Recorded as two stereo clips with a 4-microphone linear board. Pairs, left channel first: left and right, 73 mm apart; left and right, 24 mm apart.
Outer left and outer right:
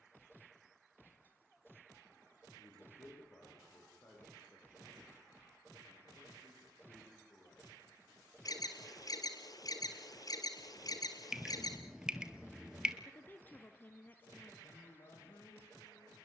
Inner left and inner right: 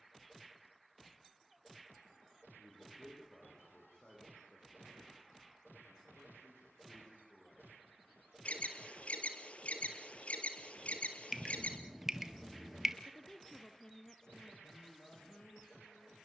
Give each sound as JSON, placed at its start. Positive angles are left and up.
{"t": 2.6, "sound": "a man speaking", "side_deg": 35, "distance_m": 7.5}
{"t": 8.4, "sound": "an alarm", "side_deg": 60, "distance_m": 1.9}
{"t": 11.3, "sound": "dripping", "side_deg": -10, "distance_m": 1.4}
{"t": 13.1, "sound": "a woman speaking", "side_deg": 30, "distance_m": 1.4}
{"t": 14.6, "sound": "singing", "side_deg": 50, "distance_m": 5.0}